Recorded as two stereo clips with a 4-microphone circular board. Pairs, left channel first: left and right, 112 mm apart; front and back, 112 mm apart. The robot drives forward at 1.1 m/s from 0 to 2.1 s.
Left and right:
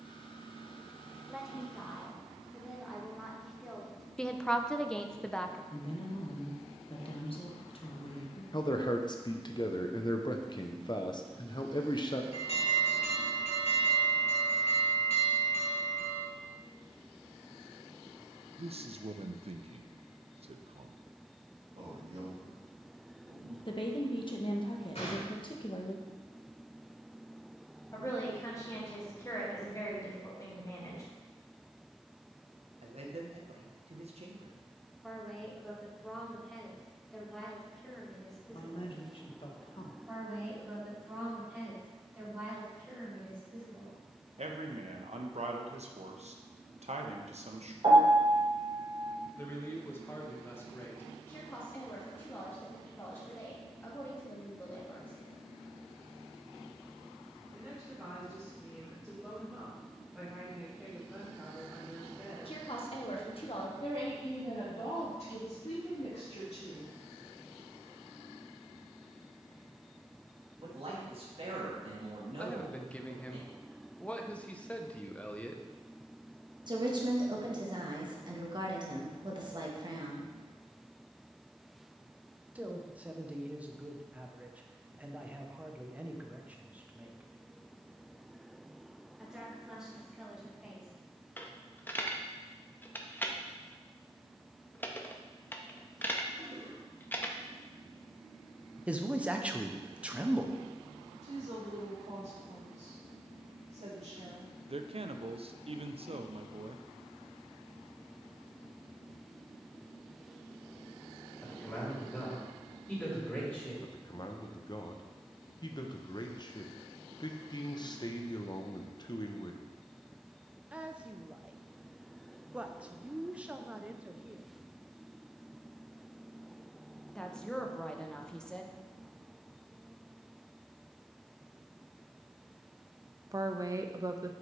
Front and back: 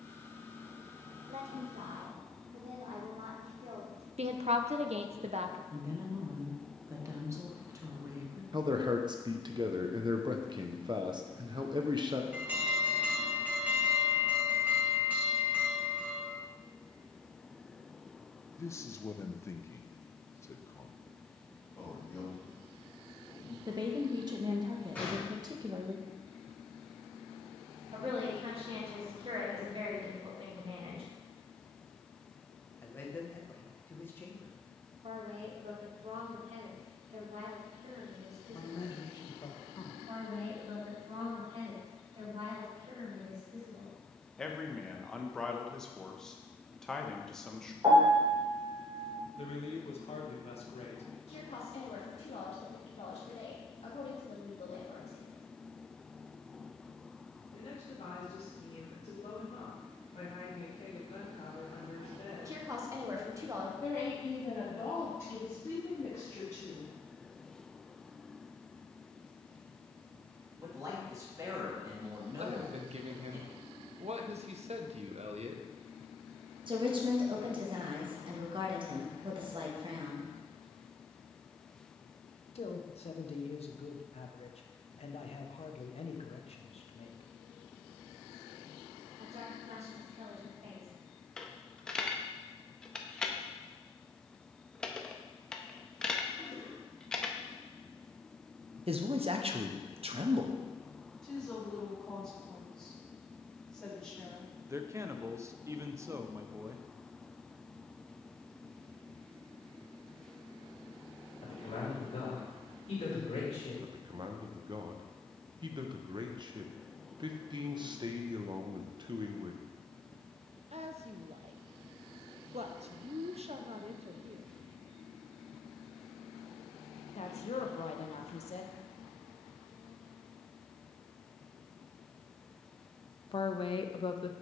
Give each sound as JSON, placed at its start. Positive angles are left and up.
{"t": 1.3, "sound": "a woman speaking", "azimuth_deg": -175, "distance_m": 0.8}
{"t": 4.2, "sound": "a woman speaking", "azimuth_deg": 175, "distance_m": 0.6}
{"t": 5.7, "sound": "a woman speaking", "azimuth_deg": 120, "distance_m": 1.2}
{"t": 8.5, "sound": "a man speaking", "azimuth_deg": 135, "distance_m": 0.7}
{"t": 12.3, "sound": "an alarm", "azimuth_deg": 105, "distance_m": 1.3}
{"t": 18.6, "sound": "a man speaking", "azimuth_deg": -65, "distance_m": 0.6}
{"t": 21.7, "sound": "a man speaking", "azimuth_deg": -65, "distance_m": 2.5}
{"t": 23.6, "sound": "a woman speaking", "azimuth_deg": 130, "distance_m": 1.0}
{"t": 24.9, "sound": "a gunshot", "azimuth_deg": 75, "distance_m": 3.5}
{"t": 27.9, "sound": "a woman speaking", "azimuth_deg": 150, "distance_m": 2.0}
{"t": 32.8, "sound": "a man speaking", "azimuth_deg": -70, "distance_m": 1.1}
{"t": 35.0, "sound": "a woman speaking", "azimuth_deg": 175, "distance_m": 1.7}
{"t": 38.5, "sound": "a man speaking", "azimuth_deg": 50, "distance_m": 1.1}
{"t": 40.1, "sound": "a woman speaking", "azimuth_deg": -160, "distance_m": 3.0}
{"t": 44.4, "sound": "a man speaking", "azimuth_deg": -85, "distance_m": 0.9}
{"t": 47.8, "sound": "a piano", "azimuth_deg": -130, "distance_m": 2.5}
{"t": 49.4, "sound": "a man speaking", "azimuth_deg": 20, "distance_m": 1.4}
{"t": 51.3, "sound": "a woman speaking", "azimuth_deg": 20, "distance_m": 1.8}
{"t": 57.5, "sound": "a woman speaking", "azimuth_deg": 0, "distance_m": 1.9}
{"t": 62.5, "sound": "a woman speaking", "azimuth_deg": 120, "distance_m": 1.3}
{"t": 63.8, "sound": "a woman speaking", "azimuth_deg": 65, "distance_m": 2.0}
{"t": 70.6, "sound": "a man speaking", "azimuth_deg": -120, "distance_m": 1.7}
{"t": 72.4, "sound": "a man speaking", "azimuth_deg": 170, "distance_m": 0.7}
{"t": 76.7, "sound": "a woman speaking", "azimuth_deg": -140, "distance_m": 1.3}
{"t": 82.5, "sound": "a man speaking", "azimuth_deg": -15, "distance_m": 0.9}
{"t": 89.2, "sound": "a woman speaking", "azimuth_deg": -175, "distance_m": 2.0}
{"t": 91.4, "sound": "a dropped coin", "azimuth_deg": 70, "distance_m": 0.6}
{"t": 96.4, "sound": "a toilet flushing", "azimuth_deg": -60, "distance_m": 1.6}
{"t": 98.9, "sound": "a man speaking", "azimuth_deg": -170, "distance_m": 0.7}
{"t": 101.2, "sound": "a woman speaking", "azimuth_deg": -85, "distance_m": 2.5}
{"t": 104.7, "sound": "a man speaking", "azimuth_deg": -115, "distance_m": 0.5}
{"t": 111.4, "sound": "a man speaking", "azimuth_deg": 15, "distance_m": 3.5}
{"t": 113.8, "sound": "a man speaking", "azimuth_deg": 140, "distance_m": 0.7}
{"t": 120.7, "sound": "a woman speaking", "azimuth_deg": -170, "distance_m": 0.6}
{"t": 127.2, "sound": "a woman speaking", "azimuth_deg": 5, "distance_m": 0.8}
{"t": 133.3, "sound": "a woman speaking", "azimuth_deg": -35, "distance_m": 0.6}